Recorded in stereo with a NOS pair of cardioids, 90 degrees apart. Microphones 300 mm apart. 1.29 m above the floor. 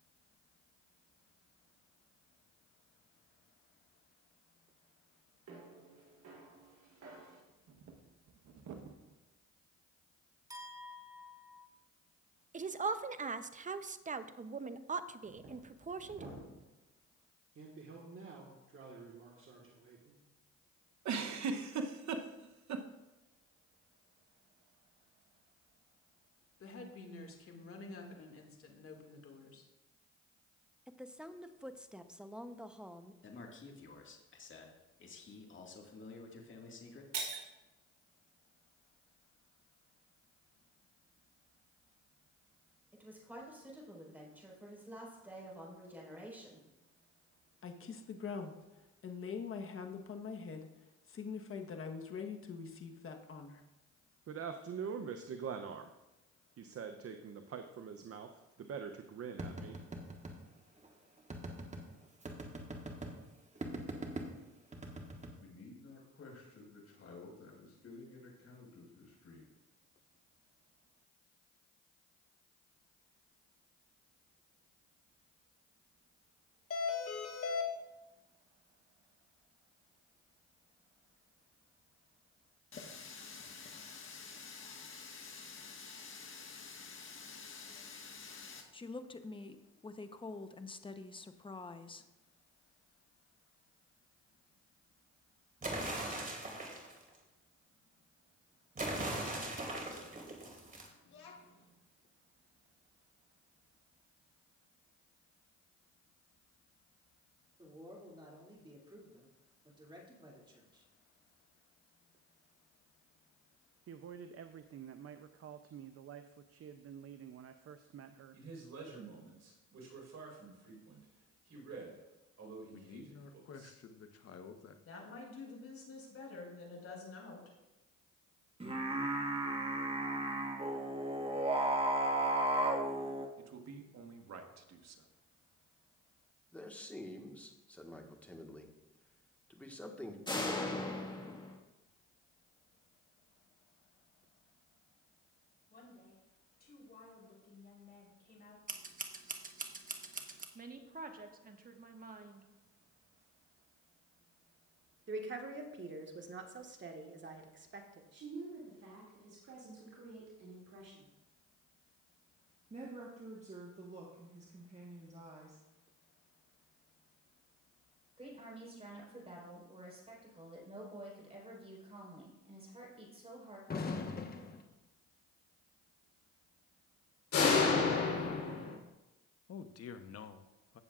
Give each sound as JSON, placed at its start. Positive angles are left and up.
{"t": 5.5, "sound": "footsteps", "azimuth_deg": -65, "distance_m": 5.5}
{"t": 7.5, "sound": "breathing", "azimuth_deg": -65, "distance_m": 1.2}
{"t": 10.5, "sound": "a clink", "azimuth_deg": -10, "distance_m": 2.5}
{"t": 12.5, "sound": "a woman speaking", "azimuth_deg": -25, "distance_m": 0.7}
{"t": 15.2, "sound": "breathing", "azimuth_deg": -40, "distance_m": 3.0}
{"t": 17.6, "sound": "a man speaking", "azimuth_deg": -45, "distance_m": 1.5}
{"t": 21.1, "sound": "a giggle", "azimuth_deg": -65, "distance_m": 0.9}
{"t": 26.6, "sound": "a woman speaking", "azimuth_deg": 50, "distance_m": 2.0}
{"t": 30.9, "sound": "a woman speaking", "azimuth_deg": -5, "distance_m": 0.7}
{"t": 33.2, "sound": "a man speaking", "azimuth_deg": 40, "distance_m": 2.0}
{"t": 37.1, "sound": "breaking glass", "azimuth_deg": -65, "distance_m": 2.5}
{"t": 42.9, "sound": "a woman speaking", "azimuth_deg": -5, "distance_m": 4.5}
{"t": 47.6, "sound": "a woman speaking", "azimuth_deg": 45, "distance_m": 1.2}
{"t": 54.3, "sound": "a man speaking", "azimuth_deg": -50, "distance_m": 0.7}
{"t": 59.4, "sound": "tapping", "azimuth_deg": -25, "distance_m": 1.4}
{"t": 65.4, "sound": "a man speaking", "azimuth_deg": 55, "distance_m": 5.0}
{"t": 76.7, "sound": "a doorbell", "azimuth_deg": 55, "distance_m": 1.6}
{"t": 82.7, "sound": "a running tap", "azimuth_deg": 45, "distance_m": 1.5}
{"t": 88.7, "sound": "a woman speaking", "azimuth_deg": 15, "distance_m": 0.8}
{"t": 95.6, "sound": "an explosion", "azimuth_deg": -30, "distance_m": 2.5}
{"t": 101.0, "sound": "a child speaking", "azimuth_deg": 65, "distance_m": 2.5}
{"t": 107.6, "sound": "a man speaking", "azimuth_deg": -15, "distance_m": 2.5}
{"t": 113.9, "sound": "a man speaking", "azimuth_deg": -55, "distance_m": 0.6}
{"t": 118.3, "sound": "a man speaking", "azimuth_deg": -60, "distance_m": 4.5}
{"t": 122.7, "sound": "a man speaking", "azimuth_deg": 55, "distance_m": 1.0}
{"t": 124.8, "sound": "a woman speaking", "azimuth_deg": 50, "distance_m": 5.0}
{"t": 128.6, "sound": "singing", "azimuth_deg": -20, "distance_m": 1.3}
{"t": 133.4, "sound": "a man speaking", "azimuth_deg": -60, "distance_m": 1.4}
{"t": 136.5, "sound": "a man speaking", "azimuth_deg": 5, "distance_m": 1.5}
{"t": 140.3, "sound": "a door slam", "azimuth_deg": 15, "distance_m": 1.7}
{"t": 145.7, "sound": "a woman speaking", "azimuth_deg": 30, "distance_m": 4.5}
{"t": 148.7, "sound": "scissors", "azimuth_deg": -30, "distance_m": 1.1}
{"t": 150.6, "sound": "a woman speaking", "azimuth_deg": -30, "distance_m": 1.3}
{"t": 155.1, "sound": "a woman speaking", "azimuth_deg": -40, "distance_m": 1.6}
{"t": 158.1, "sound": "a woman speaking", "azimuth_deg": -60, "distance_m": 2.5}
{"t": 162.7, "sound": "a woman speaking", "azimuth_deg": -25, "distance_m": 1.4}
{"t": 168.2, "sound": "a woman speaking", "azimuth_deg": -20, "distance_m": 4.5}
{"t": 173.7, "sound": "an explosion", "azimuth_deg": 30, "distance_m": 1.2}
{"t": 177.3, "sound": "a door slam", "azimuth_deg": 65, "distance_m": 4.0}
{"t": 179.5, "sound": "a man speaking", "azimuth_deg": 55, "distance_m": 0.9}